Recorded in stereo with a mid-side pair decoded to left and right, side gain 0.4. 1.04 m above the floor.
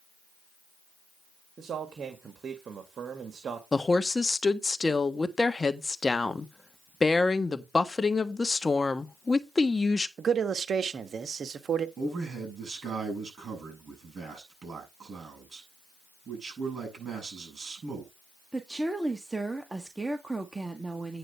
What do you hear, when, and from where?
1.6 s a man speaking: 55° right, 1.9 m
3.7 s a woman speaking: 25° left, 1.2 m
10.2 s a man speaking: 55° right, 1.3 m
12.0 s a man speaking: 45° right, 7.5 m
18.5 s a woman speaking: 15° right, 1.6 m